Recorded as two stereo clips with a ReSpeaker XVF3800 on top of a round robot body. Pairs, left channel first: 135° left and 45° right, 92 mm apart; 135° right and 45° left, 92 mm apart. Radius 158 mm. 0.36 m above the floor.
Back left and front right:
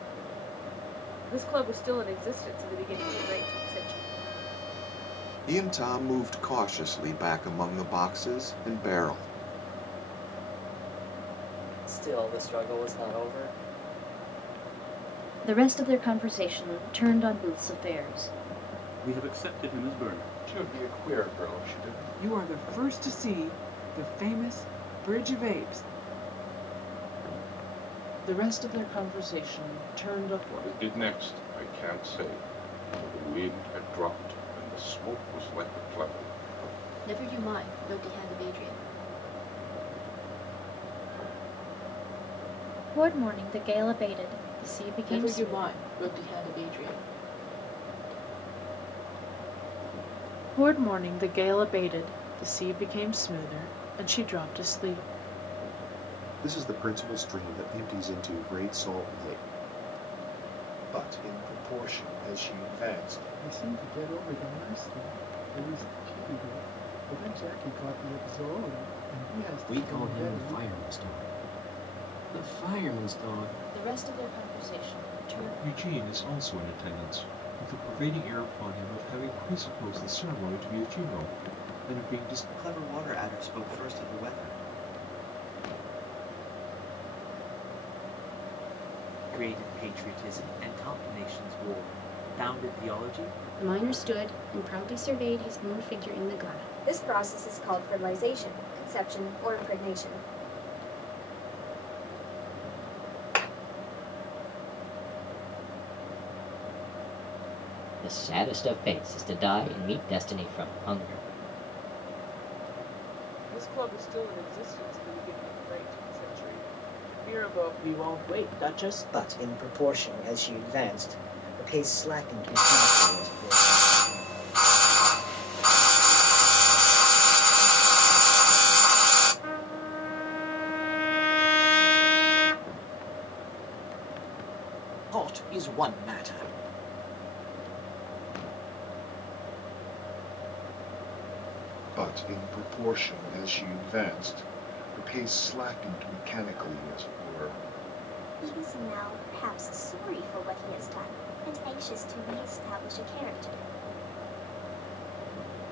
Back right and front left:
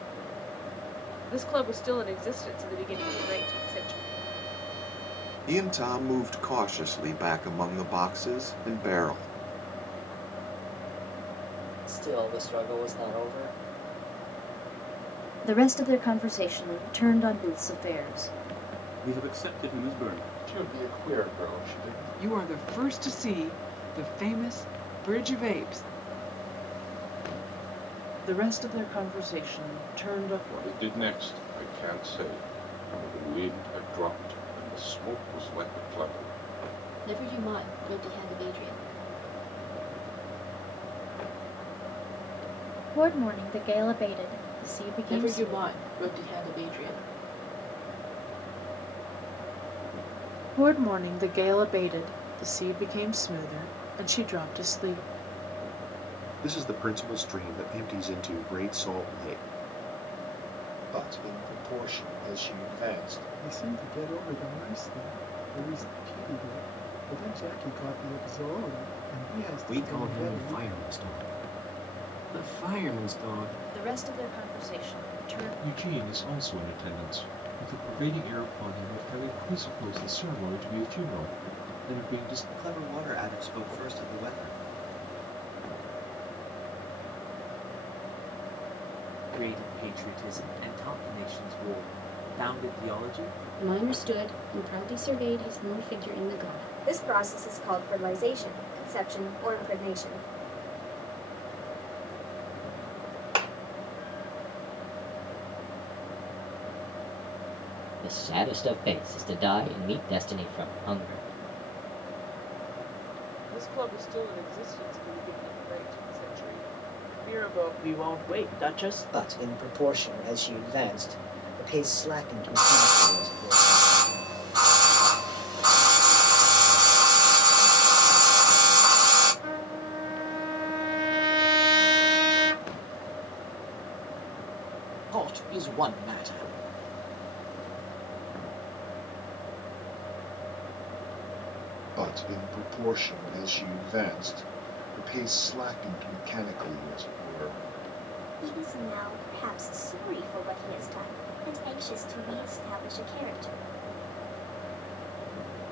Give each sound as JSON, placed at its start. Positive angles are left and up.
{"t": 1.3, "sound": "a woman speaking", "azimuth_deg": -70, "distance_m": 1.0}
{"t": 2.9, "sound": "a violin", "azimuth_deg": 80, "distance_m": 2.5}
{"t": 5.5, "sound": "a man speaking", "azimuth_deg": 95, "distance_m": 1.3}
{"t": 11.9, "sound": "a man speaking", "azimuth_deg": 70, "distance_m": 2.0}
{"t": 15.4, "sound": "a woman speaking", "azimuth_deg": -105, "distance_m": 1.0}
{"t": 19.0, "sound": "a man speaking", "azimuth_deg": 10, "distance_m": 1.1}
{"t": 20.5, "sound": "a man speaking", "azimuth_deg": 80, "distance_m": 3.5}
{"t": 22.2, "sound": "a woman speaking", "azimuth_deg": -35, "distance_m": 1.2}
{"t": 28.2, "sound": "a woman speaking", "azimuth_deg": 105, "distance_m": 1.6}
{"t": 30.5, "sound": "a man speaking", "azimuth_deg": 65, "distance_m": 2.5}
{"t": 37.0, "sound": "a woman speaking", "azimuth_deg": 75, "distance_m": 3.5}
{"t": 43.0, "sound": "a woman speaking", "azimuth_deg": -155, "distance_m": 1.0}
{"t": 45.1, "sound": "a woman speaking", "azimuth_deg": 90, "distance_m": 2.0}
{"t": 50.6, "sound": "a woman speaking", "azimuth_deg": 80, "distance_m": 1.1}
{"t": 56.4, "sound": "a man speaking", "azimuth_deg": -35, "distance_m": 1.2}
{"t": 60.9, "sound": "a man speaking", "azimuth_deg": 75, "distance_m": 3.0}
{"t": 63.4, "sound": "a man speaking", "azimuth_deg": -95, "distance_m": 1.0}
{"t": 69.7, "sound": "a man speaking", "azimuth_deg": 115, "distance_m": 2.0}
{"t": 73.7, "sound": "a woman speaking", "azimuth_deg": 130, "distance_m": 1.7}
{"t": 75.6, "sound": "a man speaking", "azimuth_deg": 80, "distance_m": 4.0}
{"t": 82.5, "sound": "a man speaking", "azimuth_deg": 85, "distance_m": 4.0}
{"t": 89.3, "sound": "a man speaking", "azimuth_deg": 45, "distance_m": 1.7}
{"t": 93.6, "sound": "a woman speaking", "azimuth_deg": 45, "distance_m": 2.0}
{"t": 96.9, "sound": "a woman speaking", "azimuth_deg": 90, "distance_m": 2.5}
{"t": 103.3, "sound": "a clap", "azimuth_deg": 65, "distance_m": 2.0}
{"t": 108.0, "sound": "a man speaking", "azimuth_deg": 50, "distance_m": 3.0}
{"t": 113.5, "sound": "a woman speaking", "azimuth_deg": 85, "distance_m": 1.8}
{"t": 117.8, "sound": "a woman speaking", "azimuth_deg": 155, "distance_m": 1.2}
{"t": 119.1, "sound": "a man speaking", "azimuth_deg": 80, "distance_m": 2.5}
{"t": 122.5, "sound": "a doorbell", "azimuth_deg": 55, "distance_m": 1.7}
{"t": 129.4, "sound": "a trumpet", "azimuth_deg": 65, "distance_m": 1.6}
{"t": 135.1, "sound": "a man speaking", "azimuth_deg": 50, "distance_m": 1.7}
{"t": 142.0, "sound": "a man speaking", "azimuth_deg": 60, "distance_m": 2.5}
{"t": 148.4, "sound": "a woman speaking", "azimuth_deg": 85, "distance_m": 3.0}